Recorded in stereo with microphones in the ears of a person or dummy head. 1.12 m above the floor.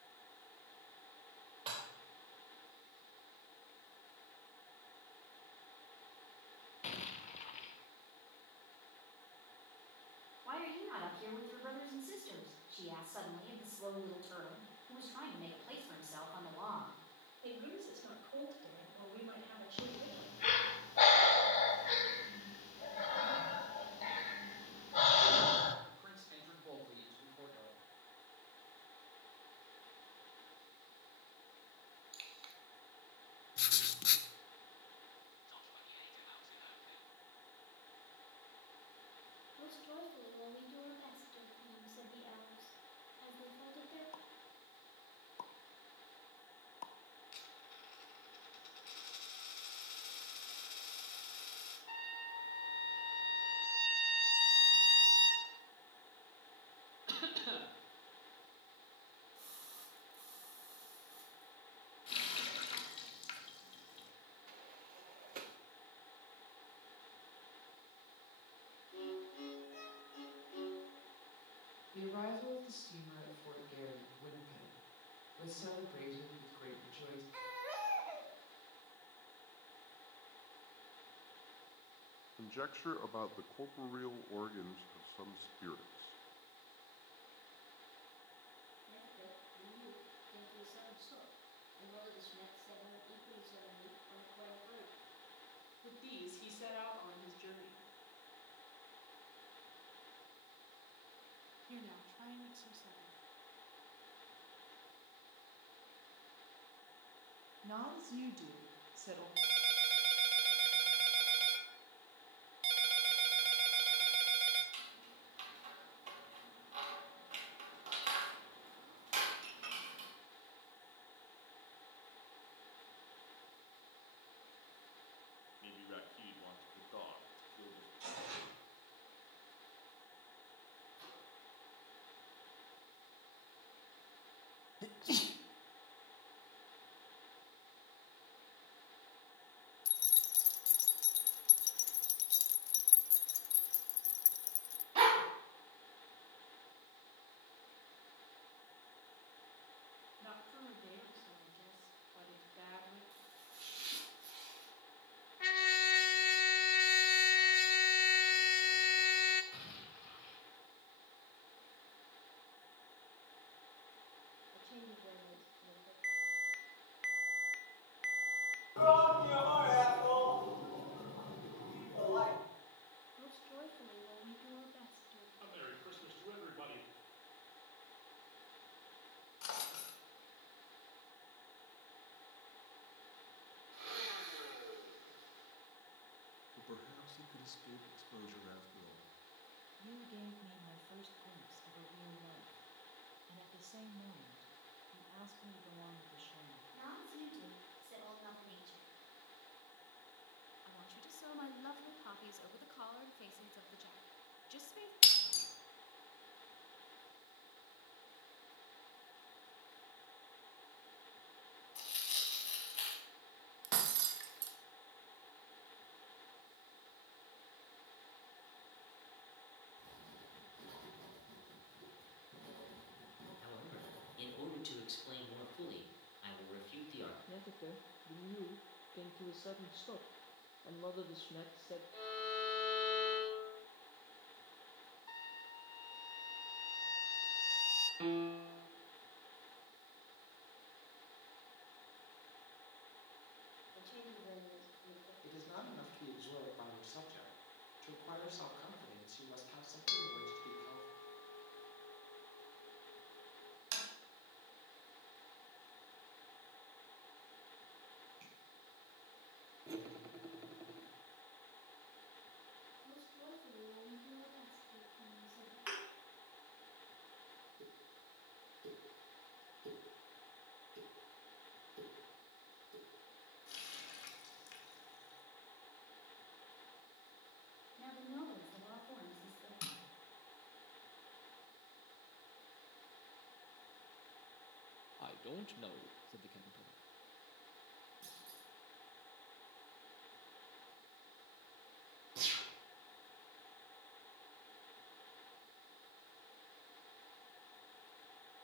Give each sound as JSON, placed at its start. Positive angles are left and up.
{"t": 1.7, "sound": "dishes clattering", "side_deg": -35, "distance_m": 2.5}
{"t": 6.8, "sound": "an explosion", "side_deg": 45, "distance_m": 0.8}
{"t": 10.4, "sound": "a woman speaking", "side_deg": 0, "distance_m": 4.0}
{"t": 17.4, "sound": "a woman speaking", "side_deg": -80, "distance_m": 7.5}
{"t": 19.8, "sound": "breathing", "side_deg": 30, "distance_m": 1.1}
{"t": 25.9, "sound": "a man speaking", "side_deg": -5, "distance_m": 3.5}
{"t": 32.1, "sound": "dripping", "side_deg": -15, "distance_m": 0.9}
{"t": 33.6, "sound": "writing", "side_deg": 50, "distance_m": 0.9}
{"t": 35.5, "sound": "whispering", "side_deg": 30, "distance_m": 1.0}
{"t": 39.6, "sound": "a woman speaking", "side_deg": 20, "distance_m": 3.5}
{"t": 44.1, "sound": "a pop", "side_deg": 50, "distance_m": 0.7}
{"t": 47.3, "sound": "a dropped coin", "side_deg": 40, "distance_m": 2.5}
{"t": 51.9, "sound": "a trumpet", "side_deg": 45, "distance_m": 4.5}
{"t": 57.1, "sound": "a cough", "side_deg": -25, "distance_m": 2.5}
{"t": 59.4, "sound": "a splash", "side_deg": -20, "distance_m": 1.8}
{"t": 62.1, "sound": "a running tap", "side_deg": 20, "distance_m": 1.6}
{"t": 64.5, "sound": "a sliding door", "side_deg": -30, "distance_m": 0.6}
{"t": 68.9, "sound": "a violin", "side_deg": 55, "distance_m": 2.5}
{"t": 71.9, "sound": "a woman speaking", "side_deg": 65, "distance_m": 4.5}
{"t": 77.3, "sound": "a baby crying", "side_deg": -20, "distance_m": 2.5}
{"t": 82.4, "sound": "a man speaking", "side_deg": 25, "distance_m": 0.5}
{"t": 88.9, "sound": "a woman speaking", "side_deg": -30, "distance_m": 7.5}
{"t": 95.8, "sound": "a woman speaking", "side_deg": 70, "distance_m": 2.5}
{"t": 101.7, "sound": "a woman speaking", "side_deg": -35, "distance_m": 1.1}
{"t": 107.6, "sound": "a woman speaking", "side_deg": -35, "distance_m": 2.0}
{"t": 109.4, "sound": "a ringtone", "side_deg": -40, "distance_m": 1.3}
{"t": 114.7, "sound": "scissors", "side_deg": -25, "distance_m": 1.9}
{"t": 119.4, "sound": "a clink", "side_deg": -55, "distance_m": 5.0}
{"t": 125.6, "sound": "a man speaking", "side_deg": 90, "distance_m": 1.4}
{"t": 128.0, "sound": "tearing paper", "side_deg": -80, "distance_m": 6.5}
{"t": 130.9, "sound": "a microwave", "side_deg": -30, "distance_m": 6.5}
{"t": 134.8, "sound": "a sneeze", "side_deg": 30, "distance_m": 0.8}
{"t": 139.8, "sound": "keys jangling", "side_deg": 75, "distance_m": 0.6}
{"t": 144.9, "sound": "a dog barking", "side_deg": -40, "distance_m": 3.5}
{"t": 150.2, "sound": "a woman speaking", "side_deg": -25, "distance_m": 3.0}
{"t": 153.1, "sound": "chopping", "side_deg": -40, "distance_m": 6.0}
{"t": 155.4, "sound": "a trumpet", "side_deg": 50, "distance_m": 0.7}
{"t": 159.5, "sound": "an explosion", "side_deg": 80, "distance_m": 4.5}
{"t": 164.5, "sound": "a woman speaking", "side_deg": -30, "distance_m": 2.0}
{"t": 166.0, "sound": "an alarm", "side_deg": -10, "distance_m": 0.5}
{"t": 168.8, "sound": "a shout", "side_deg": 80, "distance_m": 3.5}
{"t": 173.2, "sound": "a woman speaking", "side_deg": 0, "distance_m": 2.0}
{"t": 175.4, "sound": "a man speaking", "side_deg": -25, "distance_m": 4.0}
{"t": 179.4, "sound": "a drawer", "side_deg": 70, "distance_m": 1.9}
{"t": 183.7, "sound": "a blender", "side_deg": -80, "distance_m": 6.5}
{"t": 186.6, "sound": "a man speaking", "side_deg": 65, "distance_m": 1.6}
{"t": 189.8, "sound": "a woman speaking", "side_deg": -20, "distance_m": 1.3}
{"t": 196.7, "sound": "a woman speaking", "side_deg": -60, "distance_m": 5.5}
{"t": 200.7, "sound": "a woman speaking", "side_deg": 75, "distance_m": 1.3}
{"t": 205.0, "sound": "breaking glass", "side_deg": 25, "distance_m": 1.6}
{"t": 211.8, "sound": "tearing paper", "side_deg": 45, "distance_m": 1.7}
{"t": 213.6, "sound": "breaking glass", "side_deg": -50, "distance_m": 0.9}
{"t": 219.8, "sound": "writing", "side_deg": -55, "distance_m": 5.0}
{"t": 223.4, "sound": "a man speaking", "side_deg": 50, "distance_m": 3.5}
{"t": 227.3, "sound": "a woman speaking", "side_deg": 15, "distance_m": 0.9}
{"t": 231.9, "sound": "a violin", "side_deg": 30, "distance_m": 4.5}
{"t": 235.1, "sound": "a trumpet", "side_deg": 15, "distance_m": 1.0}
{"t": 238.0, "sound": "a piano", "side_deg": -20, "distance_m": 0.9}
{"t": 243.7, "sound": "a woman speaking", "side_deg": 35, "distance_m": 4.5}
{"t": 245.2, "sound": "a man speaking", "side_deg": 65, "distance_m": 2.5}
{"t": 249.9, "sound": "a bell", "side_deg": 40, "distance_m": 1.3}
{"t": 253.7, "sound": "tapping", "side_deg": -80, "distance_m": 3.0}
{"t": 258.2, "sound": "tapping", "side_deg": -45, "distance_m": 5.0}
{"t": 259.7, "sound": "cutlery clinking", "side_deg": -25, "distance_m": 1.1}
{"t": 262.8, "sound": "a woman speaking", "side_deg": -30, "distance_m": 6.0}
{"t": 265.7, "sound": "a thud", "side_deg": -20, "distance_m": 5.0}
{"t": 267.6, "sound": "a pop", "side_deg": -65, "distance_m": 5.0}
{"t": 273.5, "sound": "a running tap", "side_deg": 80, "distance_m": 2.0}
{"t": 277.8, "sound": "a woman speaking", "side_deg": 20, "distance_m": 4.5}
{"t": 279.6, "sound": "tapping", "side_deg": 75, "distance_m": 3.0}
{"t": 285.0, "sound": "a man speaking", "side_deg": 25, "distance_m": 0.7}
{"t": 288.0, "sound": "a clunk", "side_deg": -60, "distance_m": 2.5}
{"t": 292.1, "sound": "a gunshot", "side_deg": -70, "distance_m": 5.5}